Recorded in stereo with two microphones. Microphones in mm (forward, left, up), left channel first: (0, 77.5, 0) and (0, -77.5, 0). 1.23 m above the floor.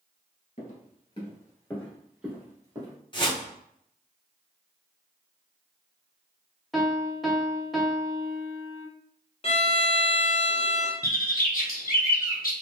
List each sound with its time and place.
0.6 s footsteps: 45° left (ahead or behind), 1.6 m; by 3.0 s 30° right (ahead or behind), 1.3 m
3.1 s a whoosh: 30° left (ahead or behind), 0.7 m
6.7 s a piano: centre (ahead or behind), 0.7 m
9.4 s a violin: 40° left (ahead or behind), 0.5 m
11.0 s a bird: 65° left (ahead or behind), 0.8 m